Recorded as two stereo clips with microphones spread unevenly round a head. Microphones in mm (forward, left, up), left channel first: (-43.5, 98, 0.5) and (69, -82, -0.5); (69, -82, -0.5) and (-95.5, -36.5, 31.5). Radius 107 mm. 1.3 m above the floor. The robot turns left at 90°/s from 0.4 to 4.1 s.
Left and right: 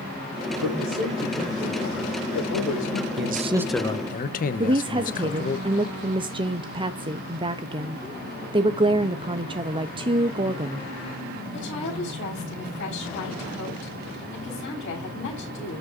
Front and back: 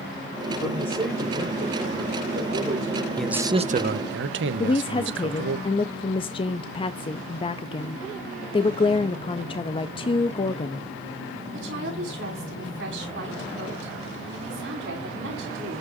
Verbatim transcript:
He insisted on entertaining Louise hesitated and looked from Miss Jane to Patsy and back again. They were glaring upon each other like two Gorgon. The child was dressed in a fresh white coat, and Cassandra had much ado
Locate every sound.
0.6 s a man speaking: 75° right, 4 m; by 3.1 s 65° left, 4 m
3.2 s a man speaking: 100° right, 0.7 m; by 5.6 s 175° left, 0.7 m
4.6 s a woman speaking: 5° right, 0.5 m
11.5 s a woman speaking: 160° left, 8 m